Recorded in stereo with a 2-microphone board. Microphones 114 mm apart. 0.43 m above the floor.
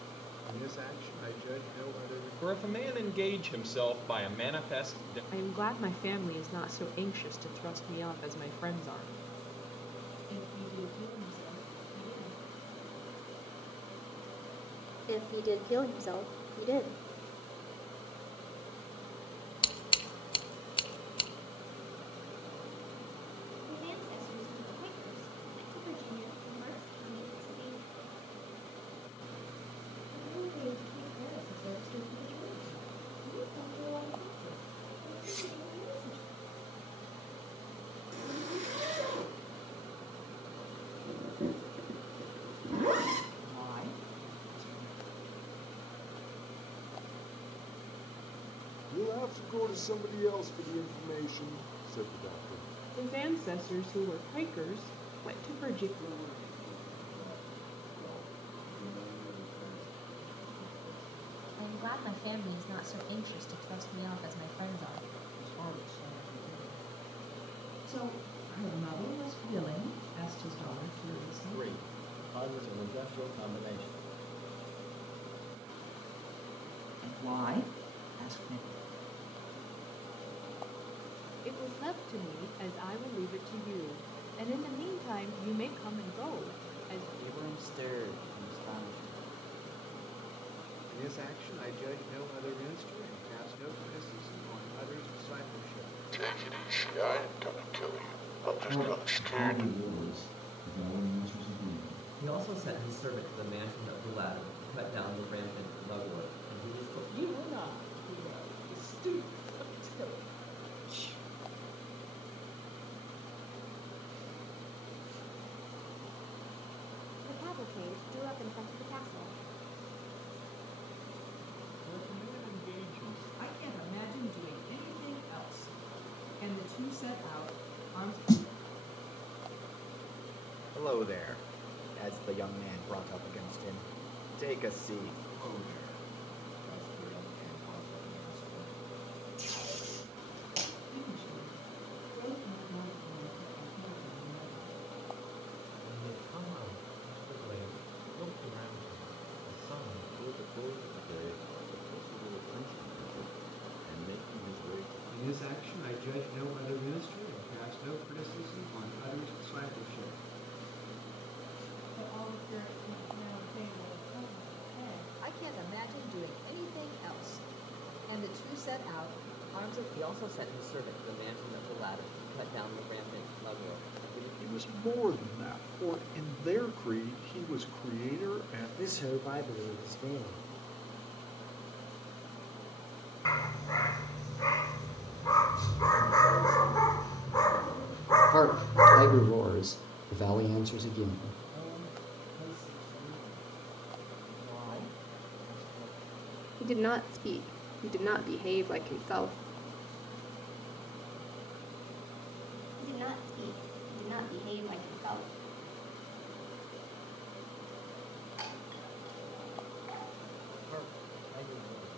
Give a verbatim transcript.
In this action, I judge no other than... For if a man engage himself by a manifest... I am glad my family is not so anxious to thrust me off as my friends are. If he did kill himself, he did. If he did kill himself, he did. His ancestors were the Quakers, went to Virginia, converted to meet the Savior. Who made King Erastus register for the church? He was under a lot of pressure. But he didn't even know such a thing. Why? You'll have to go to somebody else for the information, said the doctor. His ancestors, who were Quakers, went to Virginia. I am glad my family is not so anxious to thrust me off as my friends are. His father saw it. So, her mother was willing? Asked his daughter curiously. Three. Causes of industrial combination. And why? Asked Nicholas. It was left to me, as I will leave it to you. And in the meantime, you may come and go, as... Abram stared in astonishment. In this action, I judge no other minister and pass no criticism on others' discipleship. Take it easy. I ain't gonna kill you. I'm just well, kind of scared. All the orders, if our masters agree with it. He also sent his servant to the mansion of the ladder to cut down the rampant mugwort, and he destroyed... You and I, we have the students of Tilly. The cavalcade drew up in front of the castle. For if a man engage himself... I can't imagine doing anything else. And the two set out, arms... Hello there, as the young man brought up against him. Take a seat. Hello there, as the young man brought up against him. Eventually, rode by Rosamunda at Paragon Manor. When he had come out into the glade, he looked around him. The sun... Toward the close of the day, the festival of Frenchman entered, and making his way to... In this action, I judge no other minister and pass no criticism on others' discipleship. But all the spirits came round table and covered his head. I can't imagine doing anything else. And the two set out, arms of... He also sent his servant to the mansion of the ladder to cut down the rampant mugwort, and he... It was more than that, for in their creed, he was creator and... This hope, I believe, is vain. Hark! Tiger roars. The valley answers again. Um, I say so as well. And why? Asked Nicholas. He did not speak. He did not behave like himself. He did not speak. He did not behave like himself. Hark! A tiger roars.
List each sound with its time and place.
0.5 s a man speaking: 40° right (ahead or behind), 1.7 m
2.4 s a man speaking: 5° right (ahead or behind), 1.9 m
5.3 s a woman speaking: 20° left (ahead or behind), 0.8 m
10.3 s a woman speaking: 50° left (ahead or behind), 4.5 m
15.1 s a woman speaking: 20° left (ahead or behind), 0.9 m
19.6 s scissors: 45° left (ahead or behind), 0.6 m
23.7 s a woman speaking: 65° right (ahead or behind), 4 m
30.1 s a woman speaking: 75° right (ahead or behind), 7 m
35.2 s cutlery clinking: 5° left (ahead or behind), 4.5 m
38.1 s a zipper: 80° right, 4 m
43.3 s a woman speaking: 70° right (ahead or behind), 3.5 m
48.9 s a man speaking: 30° left (ahead or behind), 0.9 m
53.0 s a woman speaking: 10° left (ahead or behind), 1.1 m
56.0 s a man speaking: 35° right (ahead or behind), 7 m
61.6 s a woman speaking: 35° right (ahead or behind), 2.5 m
65.4 s a man speaking: 30° left (ahead or behind), 2.5 m
67.9 s a woman speaking: 5° right (ahead or behind), 6 m
71.5 s a man speaking: 50° right (ahead or behind), 2 m
77.0 s a woman speaking: 75° right (ahead or behind), 3 m
81.5 s a woman speaking: 5° left (ahead or behind), 1.0 m
87.2 s a man speaking: 40° right (ahead or behind), 1.6 m
90.9 s a man speaking: 10° right (ahead or behind), 1.5 m
96.1 s laughter: 5° left (ahead or behind), 1.1 m
98.7 s a man speaking: 55° right (ahead or behind), 5 m
102.2 s a man speaking: 65° right (ahead or behind), 5 m
107.1 s a woman speaking: 35° right (ahead or behind), 1.2 m
110.9 s whispering: 70° right (ahead or behind), 3.5 m
117.2 s a woman speaking: 20° right (ahead or behind), 0.8 m
121.9 s a man speaking: centre (ahead or behind), 2 m
123.4 s a woman speaking: 20° left (ahead or behind), 3.5 m
128.3 s a snare drum: 30° left (ahead or behind), 0.6 m
130.8 s a man speaking: 15° left (ahead or behind), 1.1 m
135.3 s a man speaking: 5° right (ahead or behind), 3 m
139.4 s tape being pulled: 65° right (ahead or behind), 7 m
140.9 s a woman speaking: 50° left (ahead or behind), 4.5 m
145.8 s a man speaking: 45° right (ahead or behind), 2 m
150.2 s a man speaking: 35° right (ahead or behind), 0.9 m
155.1 s a man speaking: 10° right (ahead or behind), 4.5 m
162.0 s a woman speaking: 20° left (ahead or behind), 3.5 m
165.2 s a woman speaking: 35° right (ahead or behind), 1.5 m
169.9 s a man speaking: 45° right (ahead or behind), 1.0 m
174.4 s a man speaking: centre (ahead or behind), 1.0 m
178.8 s a man speaking: 15° left (ahead or behind), 0.9 m
183.2 s a dog barking: 30° left (ahead or behind), 0.8 m
188.3 s a man speaking: 35° left (ahead or behind), 1.3 m
191.5 s a man speaking: 45° right (ahead or behind), 2 m
194.2 s a woman speaking: 50° right (ahead or behind), 1.8 m
196.6 s a woman speaking: 5° left (ahead or behind), 0.9 m
202.8 s a woman speaking: 55° right (ahead or behind), 3.5 m
208.4 s a chime: 20° right (ahead or behind), 4.5 m
210.7 s a man speaking: 50° right (ahead or behind), 2.0 m